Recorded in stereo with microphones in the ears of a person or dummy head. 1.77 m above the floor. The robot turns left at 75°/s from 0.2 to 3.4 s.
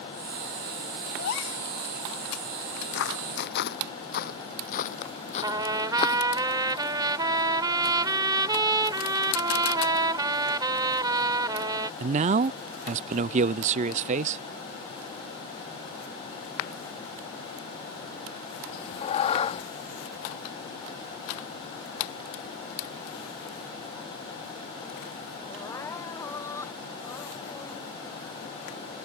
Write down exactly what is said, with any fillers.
And now? Asked Pinocchio with a serious face.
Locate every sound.
1.2 s a gasp: 115° left; by 1.6 s 80° left
2.8 s footsteps: 55° left (ahead or behind); by 6.2 s 25° left (ahead or behind)
5.4 s a trumpet: 25° right (ahead or behind)
12.0 s a man speaking: 40° right (ahead or behind)
18.7 s a cat meowing: 30° left (ahead or behind)
25.5 s crying: 20° left (ahead or behind)